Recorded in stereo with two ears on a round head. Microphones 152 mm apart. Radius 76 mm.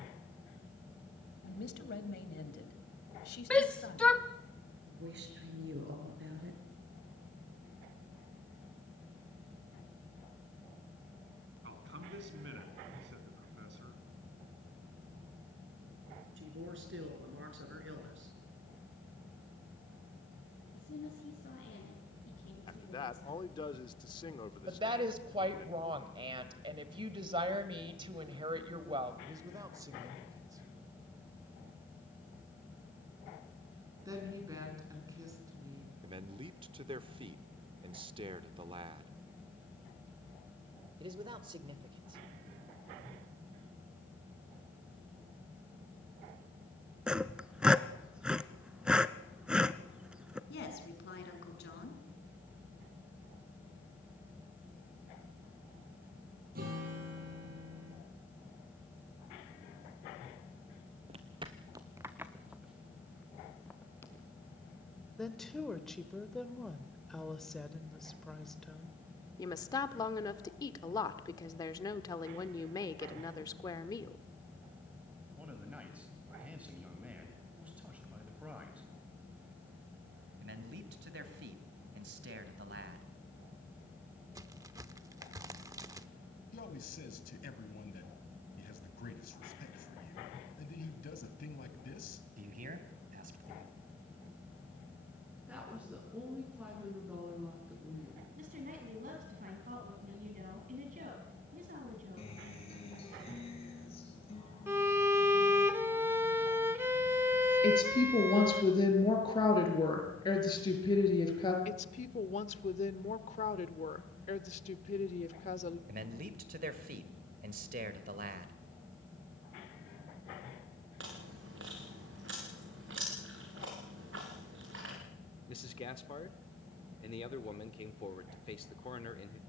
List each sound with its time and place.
1.4 s a woman speaking: 65° left (ahead or behind), 2.5 m
3.5 s a shout: 10° left (ahead or behind), 1.9 m
4.9 s a woman speaking: 70° right (ahead or behind), 6.5 m
11.6 s a man speaking: 75° right (ahead or behind), 4 m
16.4 s a man speaking: 80° right, 6 m
20.7 s a woman speaking: 50° left (ahead or behind), 5 m
22.7 s a man speaking: 25° left (ahead or behind), 0.9 m
24.7 s a woman speaking: 30° right (ahead or behind), 1.9 m
29.2 s a man speaking: 20° right (ahead or behind), 1.5 m
34.0 s a woman speaking: 20° right (ahead or behind), 6 m
36.0 s a man speaking: 30° right (ahead or behind), 0.9 m
41.0 s a man speaking: 30° right (ahead or behind), 1.6 m
47.1 s sawing: 5° right (ahead or behind), 0.8 m
50.5 s a woman speaking: 70° left (ahead or behind), 6 m
56.5 s a guitar: 60° right (ahead or behind), 7.5 m
61.1 s footsteps: 35° right (ahead or behind), 1.6 m; by 64.3 s 15° left (ahead or behind), 2.5 m
65.2 s a woman speaking: centre (ahead or behind), 1.3 m
69.4 s a woman speaking: 20° left (ahead or behind), 1.3 m
75.4 s a man speaking: 10° right (ahead or behind), 2.5 m
80.4 s a man speaking: 70° right (ahead or behind), 2.5 m
84.3 s a crack: 20° right (ahead or behind), 0.7 m
86.5 s a man speaking: 60° left (ahead or behind), 2.5 m
92.4 s a man speaking: 50° right (ahead or behind), 3 m
95.5 s a woman speaking: 10° right (ahead or behind), 6 m
98.4 s a woman speaking: 50° right (ahead or behind), 3 m
102.2 s a guitar: 35° left (ahead or behind), 5 m
104.7 s a violin: 15° right (ahead or behind), 1.1 m
107.6 s a woman speaking: 25° left (ahead or behind), 6.5 m
111.7 s a woman speaking: 40° left (ahead or behind), 1.2 m
115.9 s a man speaking: 55° right (ahead or behind), 1.9 m
121.0 s chewing: 85° right, 7.5 m
125.5 s a man speaking: 35° left (ahead or behind), 1.0 m